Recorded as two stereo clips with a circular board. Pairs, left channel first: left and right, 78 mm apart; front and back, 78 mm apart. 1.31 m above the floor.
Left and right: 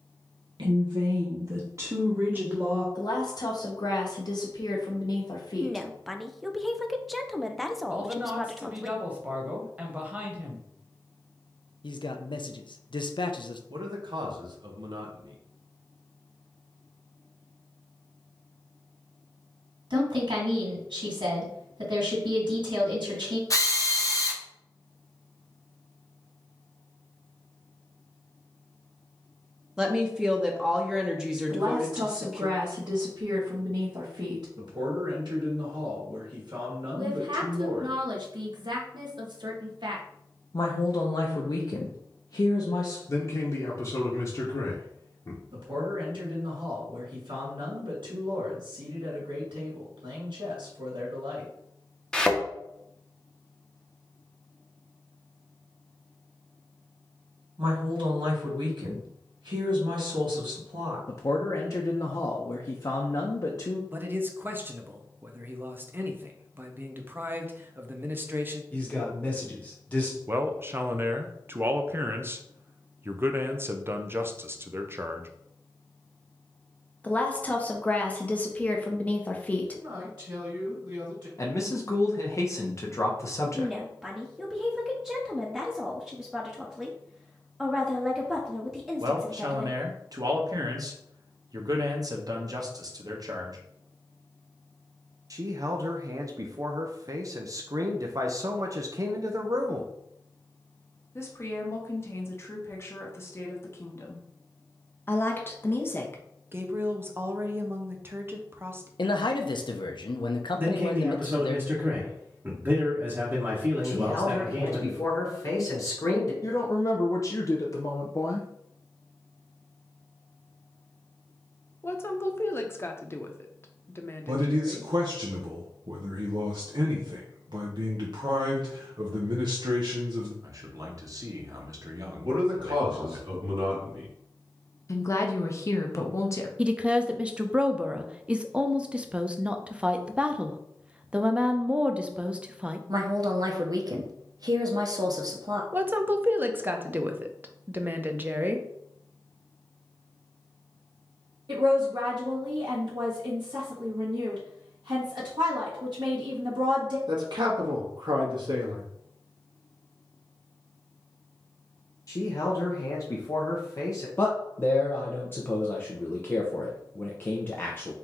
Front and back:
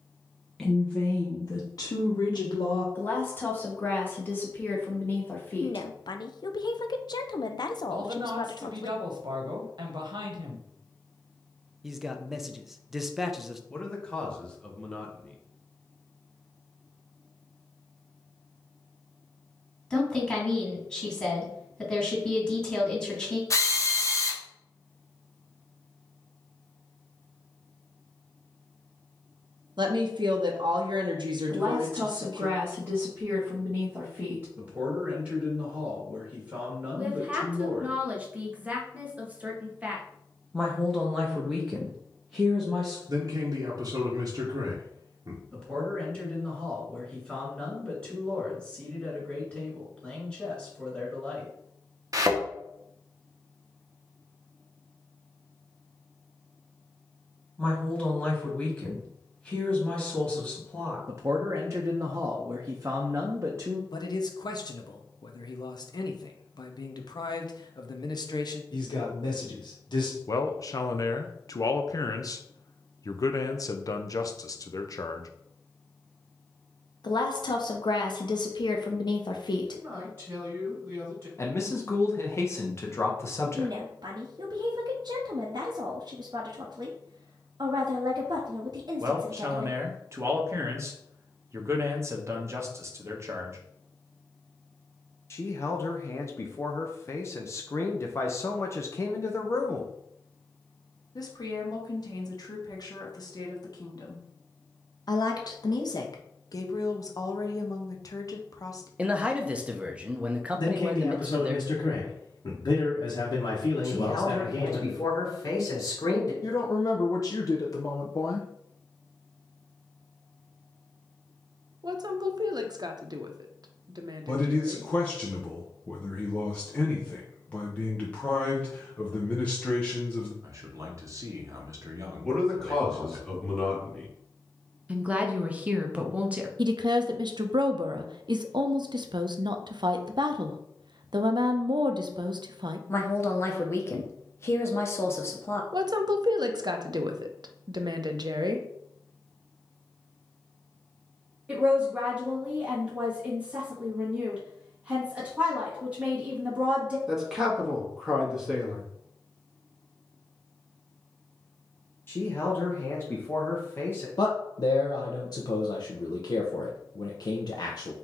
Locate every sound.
0.6 s a woman speaking: 85° right, 0.8 m; by 2.9 s 15° right, 1.2 m
3.0 s a woman speaking: 65° left, 1.3 m
5.6 s a woman speaking: straight ahead, 0.5 m
7.9 s a man speaking: 160° right, 1.2 m
11.8 s a man speaking: 95° left, 0.5 m
13.7 s a man speaking: 80° right, 0.8 m
19.9 s a woman speaking: 80° right, 2.5 m
23.5 s a drill: 45° left, 0.8 m
29.8 s a woman speaking: 170° right, 0.6 m
31.5 s a woman speaking: 115° right, 1.3 m
34.6 s a man speaking: 105° right, 1.8 m
37.0 s a woman speaking: 110° right, 1.1 m
40.5 s a woman speaking: 90° left, 0.7 m
43.1 s a man speaking: 135° left, 0.8 m
45.5 s a man speaking: 75° right, 2 m
52.1 s a thud: 170° left, 0.8 m
57.6 s a woman speaking: 80° right, 2 m
61.1 s a man speaking: 130° left, 0.6 m
63.9 s a man speaking: 25° right, 0.7 m
68.7 s a man speaking: 20° left, 1.4 m
70.3 s a man speaking: 35° right, 0.6 m
77.0 s a woman speaking: 20° left, 0.9 m
79.7 s a man speaking: 120° right, 1.9 m
81.4 s a man speaking: 45° left, 1.0 m
83.6 s a woman speaking: 175° right, 0.7 m
89.0 s a man speaking: 125° right, 1.0 m
95.3 s a man speaking: 50° right, 0.6 m
101.2 s a woman speaking: 35° left, 1.1 m
105.1 s a woman speaking: 30° left, 0.9 m
106.5 s a woman speaking: 35° right, 0.8 m
109.0 s a man speaking: 105° left, 0.6 m
110.6 s a man speaking: 30° right, 1.0 m
113.8 s a man speaking: 45° left, 1.3 m
116.4 s a woman speaking: 45° left, 0.6 m
121.8 s a woman speaking: 150° left, 0.7 m
124.3 s a man speaking: 70° right, 0.7 m
130.4 s a man speaking: 135° right, 1.2 m
132.2 s a man speaking: 85° right, 2 m
134.9 s a woman speaking: 115° left, 0.6 m
136.6 s a woman speaking: 165° right, 0.5 m
142.9 s a woman speaking: 55° right, 0.9 m
145.7 s a woman speaking: 155° right, 0.6 m
151.5 s a woman speaking: 105° right, 1.5 m
157.1 s a man speaking: 95° right, 1.5 m
162.1 s a man speaking: 55° left, 0.8 m
164.2 s a man speaking: 30° left, 0.6 m